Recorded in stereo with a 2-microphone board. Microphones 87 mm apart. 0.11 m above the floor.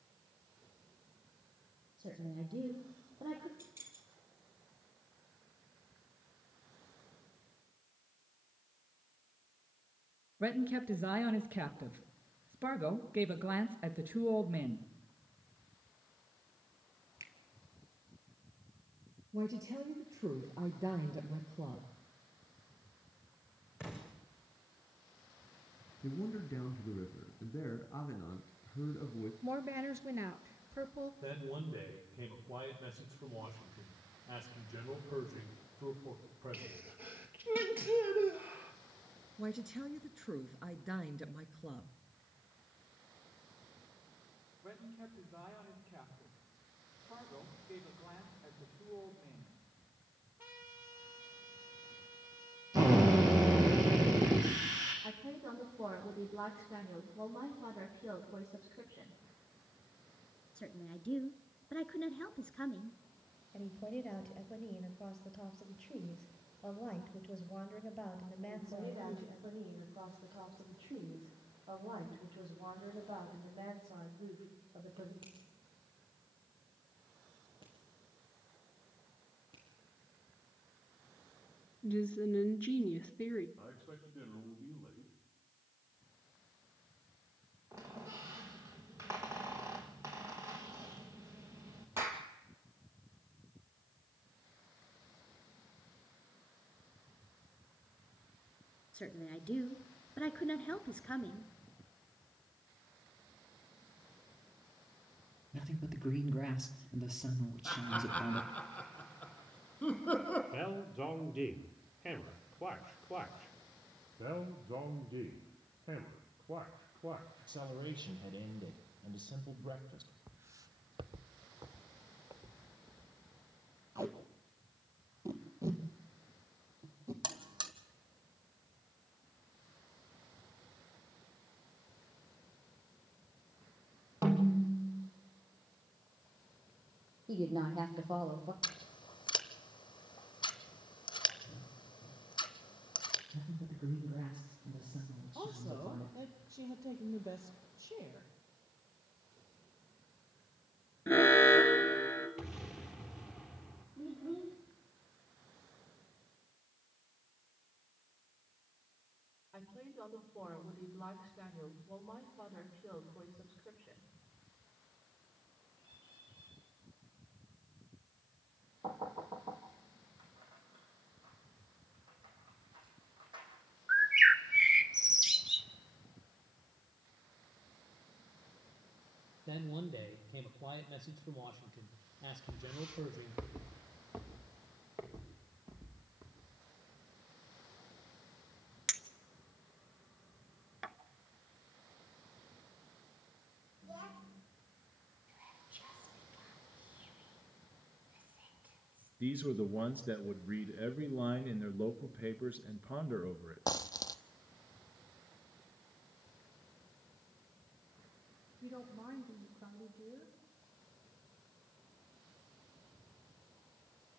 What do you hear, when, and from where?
2.0 s a woman speaking: 55° right (ahead or behind), 4 m
3.6 s keys jangling: 30° right (ahead or behind), 2.5 m
10.4 s a man speaking: 25° right (ahead or behind), 1.7 m
17.2 s a finger snap: 40° right (ahead or behind), 1.7 m
19.3 s a woman speaking: 40° right (ahead or behind), 2.5 m
23.8 s an explosion: 10° right (ahead or behind), 7.5 m
26.0 s a man speaking: 35° left (ahead or behind), 1.6 m
29.4 s a woman speaking: 35° right (ahead or behind), 1.4 m
31.2 s a man speaking: 45° right (ahead or behind), 5 m
36.5 s a sneeze: 25° right (ahead or behind), 2 m
39.4 s a woman speaking: 5° right (ahead or behind), 1.2 m
44.6 s a man speaking: 20° right (ahead or behind), 8 m
50.4 s a trumpet: 25° right (ahead or behind), 2.5 m
52.7 s a drill: 45° right (ahead or behind), 6.5 m
55.0 s a woman speaking: 40° right (ahead or behind), 8 m
60.5 s a woman speaking: 10° left (ahead or behind), 1.1 m
63.5 s a woman speaking: 10° left (ahead or behind), 3 m
68.4 s a woman speaking: 75° right (ahead or behind), 9 m
75.2 s a finger snap: 75° right (ahead or behind), 6.5 m
81.8 s a woman speaking: 20° left (ahead or behind), 1.2 m
83.6 s a man speaking: 25° right (ahead or behind), 6 m
87.7 s a squeak: 35° right (ahead or behind), 3.5 m
92.0 s a clap: 30° right (ahead or behind), 2.5 m
98.9 s a woman speaking: 15° left (ahead or behind), 1.3 m
105.5 s a man speaking: 5° right (ahead or behind), 2 m
107.7 s laughter: 15° left (ahead or behind), 3.5 m
110.5 s a man speaking: 5° right (ahead or behind), 3 m
114.2 s a man speaking: 60° right (ahead or behind), 2.5 m
117.4 s a man speaking: 60° right (ahead or behind), 3 m
120.3 s footsteps: 25° right (ahead or behind), 1.3 m; by 123.6 s 30° right (ahead or behind), 4 m
124.0 s tape being pulled: 35° right (ahead or behind), 2 m
127.2 s a buzzer: 65° right (ahead or behind), 1.2 m
134.2 s a snare drum: 30° right (ahead or behind), 3.5 m
137.3 s a woman speaking: 55° right (ahead or behind), 4.5 m
138.6 s scissors: 70° left (ahead or behind), 0.9 m
143.3 s a man speaking: 70° right (ahead or behind), 4.5 m
145.3 s a woman speaking: 40° right (ahead or behind), 3 m
151.1 s an alarm: 25° left (ahead or behind), 1.9 m
152.4 s an explosion: 5° right (ahead or behind), 3.5 m
154.0 s a child speaking: 15° right (ahead or behind), 5.5 m
159.5 s a woman speaking: 10° right (ahead or behind), 7.5 m
165.8 s a bird: 75° right (ahead or behind), 7.5 m
168.8 s knocking: 65° right (ahead or behind), 3.5 m
170.2 s keys jangling: 70° right (ahead or behind), 4 m
173.9 s a bird: 5° right (ahead or behind), 0.9 m
179.5 s a man speaking: 50° right (ahead or behind), 2.5 m
182.5 s footsteps: 5° right (ahead or behind), 2.0 m; by 186.6 s 40° right (ahead or behind), 5 m
188.9 s a clink: 5° right (ahead or behind), 0.7 m
193.8 s a child speaking: 60° right (ahead or behind), 5.5 m
195.3 s whispering: 20° right (ahead or behind), 3 m
199.2 s a man speaking: 20° right (ahead or behind), 1.2 m
203.7 s a dropped coin: 45° left (ahead or behind), 0.6 m
208.6 s a woman speaking: 30° right (ahead or behind), 6.5 m